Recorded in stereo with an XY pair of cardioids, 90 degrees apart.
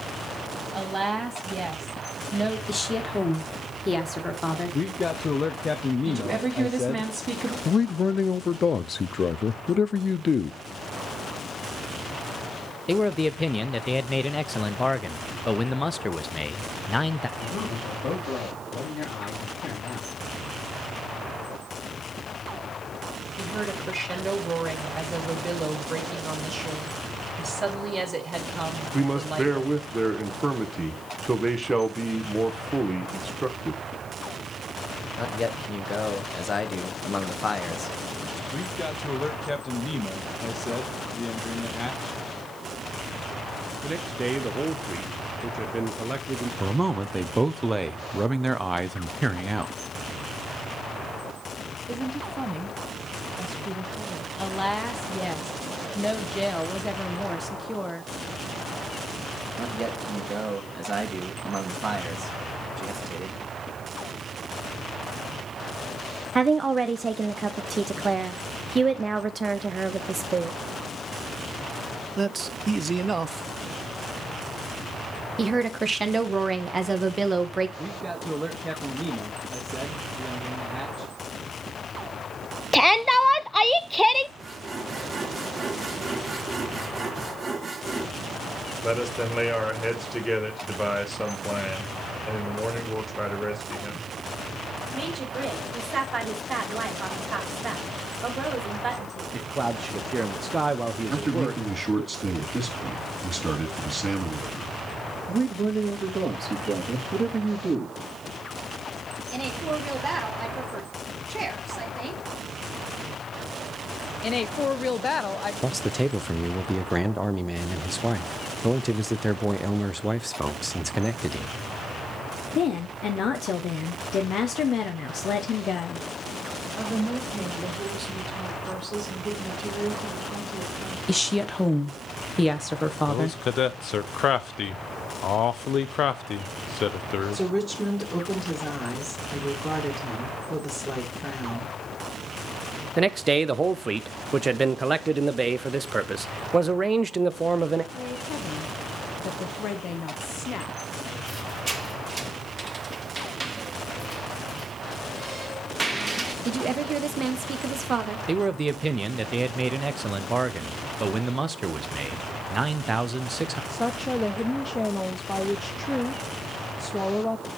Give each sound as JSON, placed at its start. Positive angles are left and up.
{"t": 0.7, "sound": "a woman speaking", "azimuth_deg": -30, "distance_m": 2.5}
{"t": 2.7, "sound": "a woman speaking", "azimuth_deg": 20, "distance_m": 1.7}
{"t": 4.7, "sound": "a man speaking", "azimuth_deg": 40, "distance_m": 0.8}
{"t": 6.0, "sound": "a woman speaking", "azimuth_deg": -30, "distance_m": 3.0}
{"t": 7.7, "sound": "a man speaking", "azimuth_deg": 50, "distance_m": 0.6}
{"t": 12.9, "sound": "a man speaking", "azimuth_deg": 20, "distance_m": 0.6}
{"t": 17.4, "sound": "a man speaking", "azimuth_deg": 70, "distance_m": 2.0}
{"t": 23.4, "sound": "a woman speaking", "azimuth_deg": -35, "distance_m": 2.5}
{"t": 28.9, "sound": "a man speaking", "azimuth_deg": -20, "distance_m": 1.3}
{"t": 35.2, "sound": "a man speaking", "azimuth_deg": 35, "distance_m": 1.1}
{"t": 38.5, "sound": "a man speaking", "azimuth_deg": 30, "distance_m": 1.4}
{"t": 43.8, "sound": "a man speaking", "azimuth_deg": -25, "distance_m": 0.8}
{"t": 46.6, "sound": "a man speaking", "azimuth_deg": -15, "distance_m": 0.9}
{"t": 51.9, "sound": "a woman speaking", "azimuth_deg": -25, "distance_m": 1.3}
{"t": 54.4, "sound": "a woman speaking", "azimuth_deg": 5, "distance_m": 1.2}
{"t": 59.6, "sound": "a man speaking", "azimuth_deg": -40, "distance_m": 2.0}
{"t": 66.3, "sound": "a woman speaking", "azimuth_deg": -35, "distance_m": 0.6}
{"t": 72.2, "sound": "a man speaking", "azimuth_deg": -35, "distance_m": 0.5}
{"t": 75.4, "sound": "a woman speaking", "azimuth_deg": -30, "distance_m": 1.1}
{"t": 77.8, "sound": "a man speaking", "azimuth_deg": -10, "distance_m": 1.5}
{"t": 82.7, "sound": "a shout", "azimuth_deg": 10, "distance_m": 0.6}
{"t": 84.4, "sound": "sawing", "azimuth_deg": -35, "distance_m": 2.5}
{"t": 88.8, "sound": "a man speaking", "azimuth_deg": 0, "distance_m": 1.9}
{"t": 94.9, "sound": "a woman speaking", "azimuth_deg": -40, "distance_m": 3.0}
{"t": 99.3, "sound": "a man speaking", "azimuth_deg": -25, "distance_m": 0.8}
{"t": 101.1, "sound": "a man speaking", "azimuth_deg": -25, "distance_m": 3.0}
{"t": 105.3, "sound": "a man speaking", "azimuth_deg": -40, "distance_m": 2.5}
{"t": 109.3, "sound": "a woman speaking", "azimuth_deg": -35, "distance_m": 2.5}
{"t": 114.2, "sound": "a woman speaking", "azimuth_deg": 45, "distance_m": 0.5}
{"t": 115.6, "sound": "a man speaking", "azimuth_deg": -5, "distance_m": 0.6}
{"t": 122.5, "sound": "a woman speaking", "azimuth_deg": 65, "distance_m": 0.9}
{"t": 126.8, "sound": "a woman speaking", "azimuth_deg": -35, "distance_m": 3.0}
{"t": 131.1, "sound": "a woman speaking", "azimuth_deg": 15, "distance_m": 1.1}
{"t": 133.1, "sound": "a man speaking", "azimuth_deg": 65, "distance_m": 0.6}
{"t": 137.3, "sound": "a woman speaking", "azimuth_deg": -5, "distance_m": 1.9}
{"t": 143.0, "sound": "a man speaking", "azimuth_deg": -35, "distance_m": 0.7}
{"t": 147.9, "sound": "a woman speaking", "azimuth_deg": 65, "distance_m": 1.2}
{"t": 151.3, "sound": "a squeak", "azimuth_deg": -30, "distance_m": 1.9}
{"t": 156.4, "sound": "a woman speaking", "azimuth_deg": -55, "distance_m": 1.3}
{"t": 158.3, "sound": "a man speaking", "azimuth_deg": -30, "distance_m": 0.9}
{"t": 163.7, "sound": "a woman speaking", "azimuth_deg": 10, "distance_m": 0.6}